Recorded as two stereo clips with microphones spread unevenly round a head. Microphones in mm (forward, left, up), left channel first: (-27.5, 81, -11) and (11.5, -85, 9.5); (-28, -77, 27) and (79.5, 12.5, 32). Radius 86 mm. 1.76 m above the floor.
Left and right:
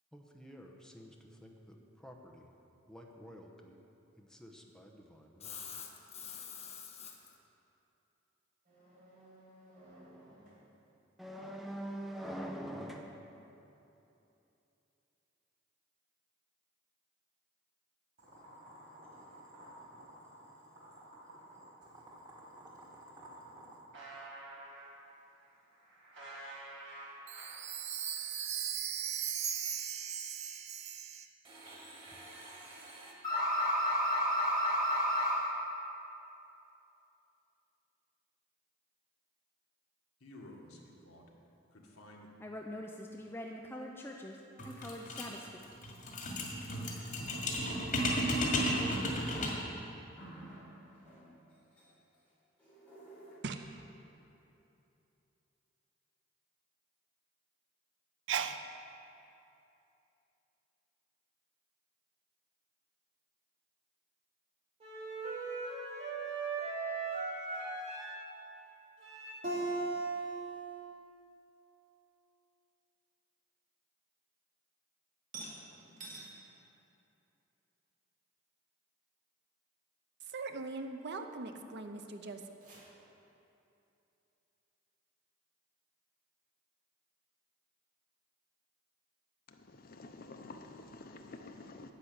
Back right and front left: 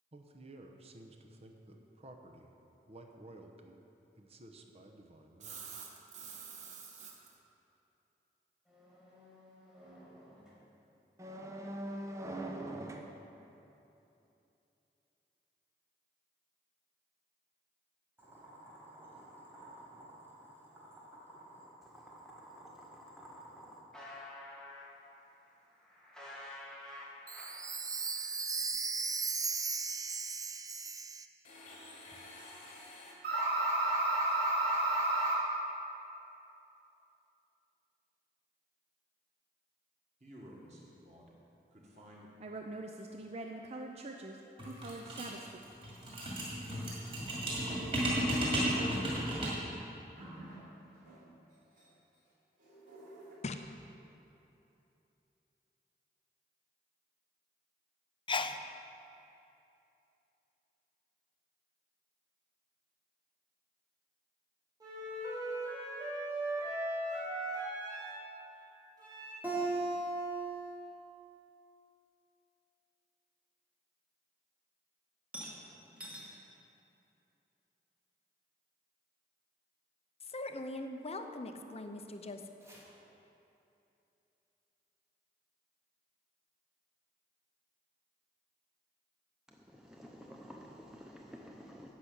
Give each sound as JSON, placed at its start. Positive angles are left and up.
{"t": 0.1, "sound": "a man speaking", "azimuth_deg": 10, "distance_m": 0.9}
{"t": 5.4, "sound": "a splash", "azimuth_deg": 55, "distance_m": 0.9}
{"t": 8.7, "sound": "a squeak", "azimuth_deg": -45, "distance_m": 3.0}
{"t": 11.2, "sound": "a squeak", "azimuth_deg": 0, "distance_m": 0.7}
{"t": 18.2, "sound": "boiling", "azimuth_deg": -35, "distance_m": 4.0}
{"t": 21.8, "sound": "boiling", "azimuth_deg": -45, "distance_m": 1.5}
{"t": 23.9, "sound": "a buzzer", "azimuth_deg": -55, "distance_m": 2.5}
{"t": 27.3, "sound": "a chime", "azimuth_deg": -25, "distance_m": 0.5}
{"t": 31.4, "sound": "a blender", "azimuth_deg": -120, "distance_m": 2.0}
{"t": 33.2, "sound": "an alarm", "azimuth_deg": 35, "distance_m": 4.0}
{"t": 40.2, "sound": "a man speaking", "azimuth_deg": 95, "distance_m": 1.6}
{"t": 42.4, "sound": "a woman speaking", "azimuth_deg": 25, "distance_m": 0.5}
{"t": 44.6, "sound": "a rattle", "azimuth_deg": 80, "distance_m": 2.0}
{"t": 50.2, "sound": "a running tap", "azimuth_deg": 20, "distance_m": 4.5}
{"t": 53.4, "sound": "a splash", "azimuth_deg": -100, "distance_m": 0.6}
{"t": 58.3, "sound": "a sneeze", "azimuth_deg": -85, "distance_m": 0.6}
{"t": 64.8, "sound": "a flute", "azimuth_deg": -20, "distance_m": 3.5}
{"t": 69.4, "sound": "a guitar", "azimuth_deg": -40, "distance_m": 4.0}
{"t": 75.3, "sound": "a rattle", "azimuth_deg": -40, "distance_m": 2.0}
{"t": 80.2, "sound": "a woman speaking", "azimuth_deg": -95, "distance_m": 0.8}
{"t": 82.6, "sound": "chopping", "azimuth_deg": -30, "distance_m": 3.0}
{"t": 89.5, "sound": "boiling", "azimuth_deg": 125, "distance_m": 0.6}